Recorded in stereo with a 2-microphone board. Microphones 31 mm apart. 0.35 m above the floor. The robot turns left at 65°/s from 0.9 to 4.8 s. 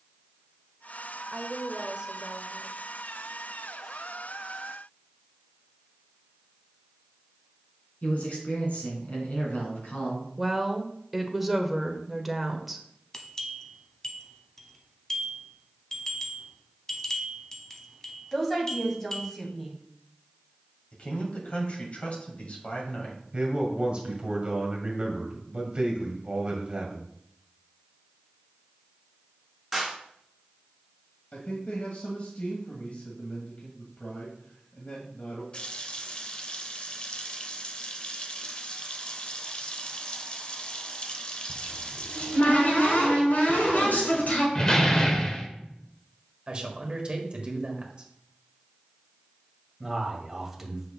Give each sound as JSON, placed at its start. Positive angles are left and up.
{"t": 1.3, "sound": "a woman speaking", "azimuth_deg": -50, "distance_m": 0.9}
{"t": 8.0, "sound": "a man speaking", "side_deg": 50, "distance_m": 3.5}
{"t": 10.4, "sound": "a woman speaking", "side_deg": -5, "distance_m": 0.9}
{"t": 13.1, "sound": "a bell", "side_deg": 15, "distance_m": 1.0}
{"t": 18.3, "sound": "a woman speaking", "side_deg": 10, "distance_m": 1.9}
{"t": 20.9, "sound": "a man speaking", "side_deg": 45, "distance_m": 2.5}
{"t": 23.3, "sound": "a man speaking", "side_deg": -35, "distance_m": 2.5}
{"t": 29.7, "sound": "a clap", "side_deg": 0, "distance_m": 4.0}
{"t": 31.3, "sound": "a man speaking", "side_deg": 50, "distance_m": 1.5}
{"t": 35.5, "sound": "a running tap", "side_deg": 35, "distance_m": 0.7}
{"t": 41.5, "sound": "a cupboard door", "side_deg": 70, "distance_m": 4.0}
{"t": 44.5, "sound": "a door slam", "side_deg": 25, "distance_m": 1.0}
{"t": 46.5, "sound": "a man speaking", "side_deg": -35, "distance_m": 1.6}
{"t": 49.8, "sound": "a man speaking", "side_deg": -10, "distance_m": 1.8}